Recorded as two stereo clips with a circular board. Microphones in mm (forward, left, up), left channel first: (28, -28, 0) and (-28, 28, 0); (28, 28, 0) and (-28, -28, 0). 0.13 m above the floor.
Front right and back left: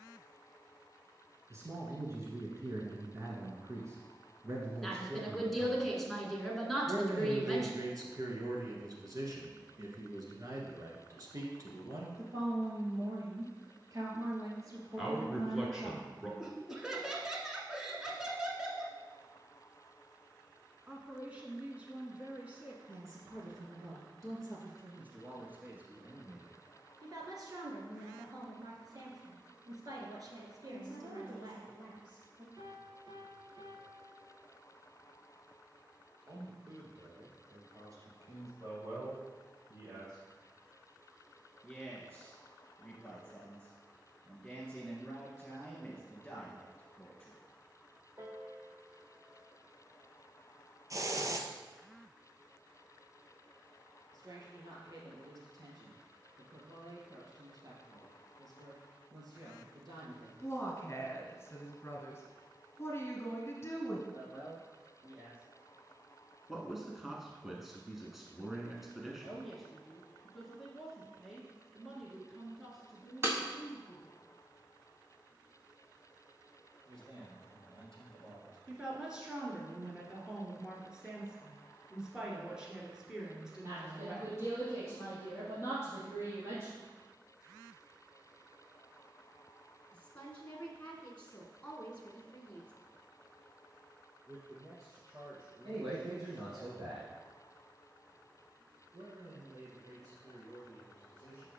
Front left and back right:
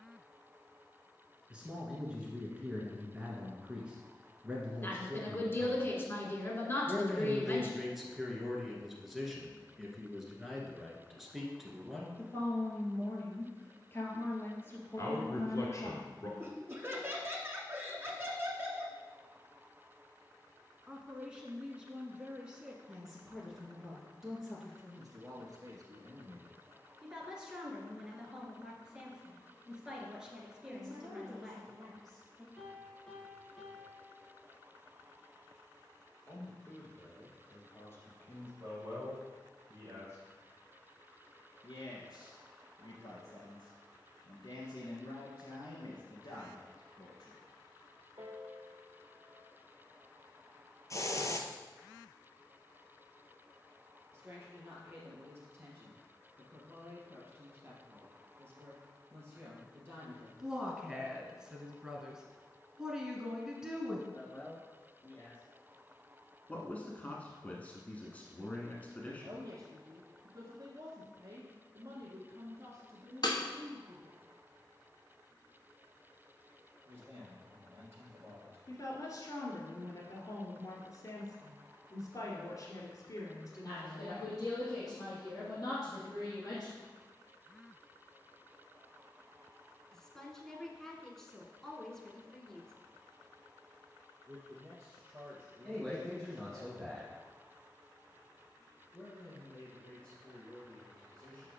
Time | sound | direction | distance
1.5 | a man speaking | 155° left | 1.4 m
4.8 | a woman speaking | 40° left | 1.5 m
6.9 | a man speaking | 140° left | 1.6 m
12.2 | a woman speaking | 105° left | 2 m
15.0 | a man speaking | 55° left | 2 m
16.4 | laughter | 150° right | 1.2 m
20.9 | a woman speaking | 175° left | 1.2 m
22.9 | a woman speaking | 140° left | 2 m
25.0 | a man speaking | 165° right | 1.9 m
27.0 | a woman speaking | 145° left | 1.7 m
30.7 | a woman speaking | 135° left | 3.5 m
32.6 | a piano | 125° left | 2 m
36.3 | a man speaking | 100° left | 2 m
38.6 | a man speaking | 175° left | 3 m
41.6 | a man speaking | 30° left | 2.5 m
48.2 | a piano | 170° right | 2 m
50.9 | a hiss | 90° left | 0.7 m
54.1 | a woman speaking | 165° left | 2.5 m
60.4 | a woman speaking | 60° right | 1.4 m
64.1 | a man speaking | 80° left | 1.5 m
66.5 | a man speaking | 55° left | 1.1 m
69.2 | a woman speaking | 135° right | 1.4 m
73.2 | breaking glass | 75° left | 2 m
76.8 | a man speaking | 170° left | 2.5 m
78.7 | a woman speaking | 60° left | 2.0 m
83.6 | a woman speaking | 90° left | 3 m
89.9 | a woman speaking | 35° right | 1.1 m
94.3 | a man speaking | 170° left | 2.0 m
95.6 | a man speaking | 120° left | 3.5 m
98.9 | a man speaking | 115° left | 2.0 m